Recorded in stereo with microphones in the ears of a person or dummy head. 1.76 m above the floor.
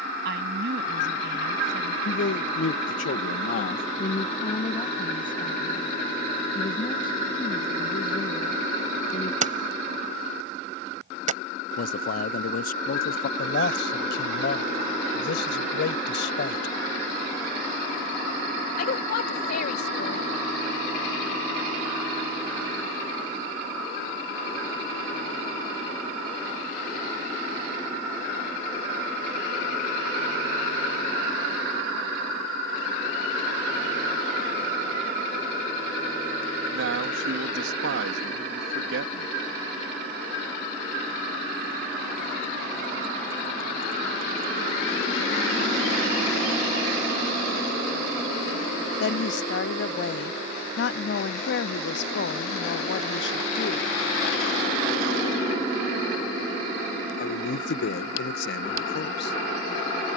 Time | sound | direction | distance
0.2 | a woman speaking | 65° right (ahead or behind) | ?
2.0 | a man speaking | 55° left (ahead or behind) | ?
4.0 | a woman speaking | 30° left (ahead or behind) | ?
9.4 | hammering | 45° right (ahead or behind) | ?
11.8 | a man speaking | 60° left (ahead or behind) | ?
13.4 | a man speaking | 65° left (ahead or behind) | ?
18.8 | a woman speaking | 55° left (ahead or behind) | ?
36.7 | a man speaking | 75° right (ahead or behind) | ?
49.0 | a woman speaking | 70° left (ahead or behind) | ?
57.2 | a man speaking | 65° left (ahead or behind) | ?